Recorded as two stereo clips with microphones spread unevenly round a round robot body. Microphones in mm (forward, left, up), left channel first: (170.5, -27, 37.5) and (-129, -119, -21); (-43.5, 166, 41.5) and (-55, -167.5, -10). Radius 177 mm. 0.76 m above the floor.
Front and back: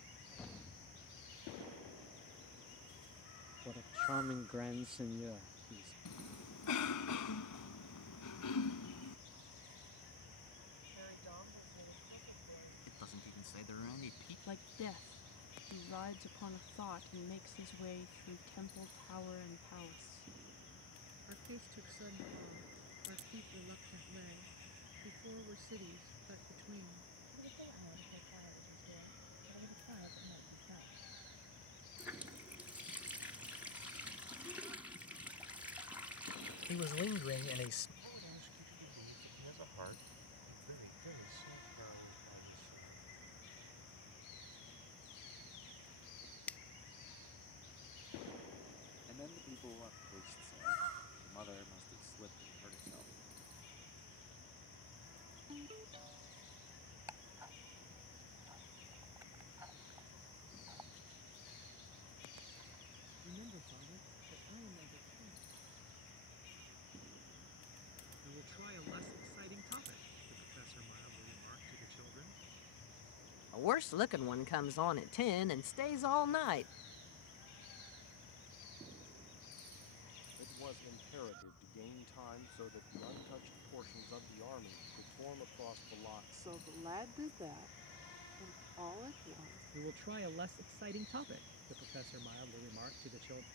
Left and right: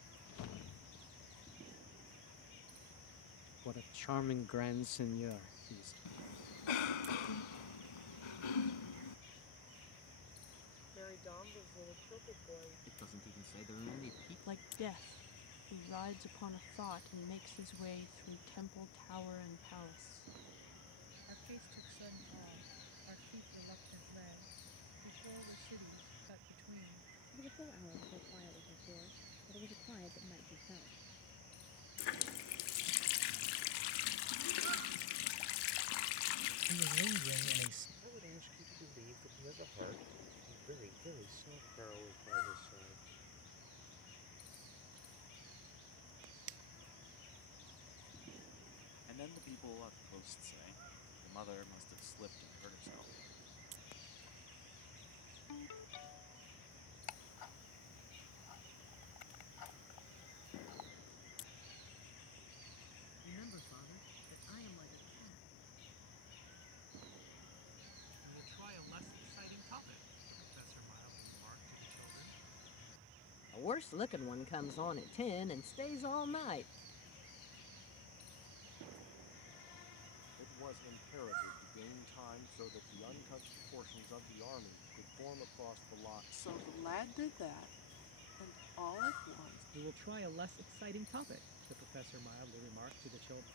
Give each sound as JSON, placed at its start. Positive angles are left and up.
{"t": 0.2, "sound": "a whoosh", "azimuth_deg": 120}
{"t": 3.6, "sound": "a man speaking", "azimuth_deg": 120}
{"t": 6.0, "sound": "a cough", "azimuth_deg": 65}
{"t": 10.9, "sound": "a woman speaking", "azimuth_deg": 165}
{"t": 12.9, "sound": "a man speaking", "azimuth_deg": 10}
{"t": 14.5, "sound": "a woman speaking", "azimuth_deg": 65}
{"t": 21.3, "sound": "a woman speaking", "azimuth_deg": -115}
{"t": 27.3, "sound": "a woman speaking", "azimuth_deg": 175}
{"t": 32.0, "sound": "a running tap", "azimuth_deg": 115}
{"t": 36.7, "sound": "a man speaking", "azimuth_deg": -30}
{"t": 38.0, "sound": "a man speaking", "azimuth_deg": -160}
{"t": 41.8, "sound": "a man speaking", "azimuth_deg": 170}
{"t": 46.5, "sound": "a finger snap", "azimuth_deg": -80}
{"t": 49.1, "sound": "a man speaking", "azimuth_deg": 105}
{"t": 55.5, "sound": "a ringtone", "azimuth_deg": 120}
{"t": 57.1, "sound": "ticking", "azimuth_deg": 115}
{"t": 63.2, "sound": "a man speaking", "azimuth_deg": 120}
{"t": 68.2, "sound": "a man speaking", "azimuth_deg": -105}
{"t": 73.5, "sound": "a woman speaking", "azimuth_deg": 10}
{"t": 80.4, "sound": "a man speaking", "azimuth_deg": 55}
{"t": 86.3, "sound": "a woman speaking", "azimuth_deg": 120}
{"t": 89.7, "sound": "a man speaking", "azimuth_deg": -130}